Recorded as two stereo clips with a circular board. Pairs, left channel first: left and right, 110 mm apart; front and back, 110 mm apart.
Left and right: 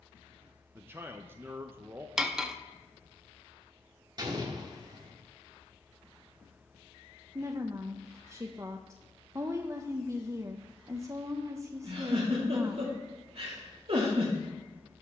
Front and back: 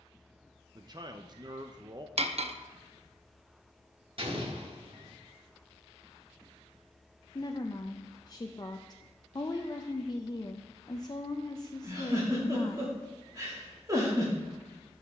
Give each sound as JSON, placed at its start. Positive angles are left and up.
{"t": 0.8, "sound": "a man speaking", "azimuth_deg": -150, "distance_m": 0.5}
{"t": 2.2, "sound": "cutlery clinking", "azimuth_deg": -175, "distance_m": 0.5}
{"t": 4.2, "sound": "an explosion", "azimuth_deg": -140, "distance_m": 1.3}
{"t": 7.3, "sound": "a woman speaking", "azimuth_deg": -40, "distance_m": 0.5}
{"t": 11.8, "sound": "a giggle", "azimuth_deg": -120, "distance_m": 2.5}